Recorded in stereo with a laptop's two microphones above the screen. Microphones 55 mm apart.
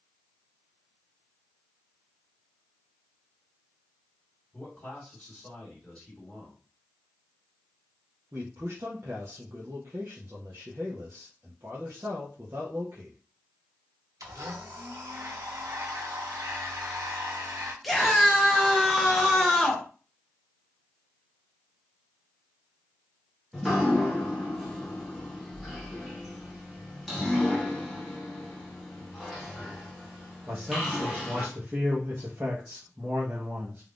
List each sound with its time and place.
4.5 s a man speaking: 20° left (ahead or behind), 1.5 m
8.3 s a man speaking: 60° right (ahead or behind), 0.5 m
14.2 s a blender: 75° right (ahead or behind), 0.6 m
17.8 s a scream: centre (ahead or behind), 0.6 m
23.5 s dripping: 5° right (ahead or behind), 0.8 m
30.5 s a man speaking: 45° right (ahead or behind), 0.8 m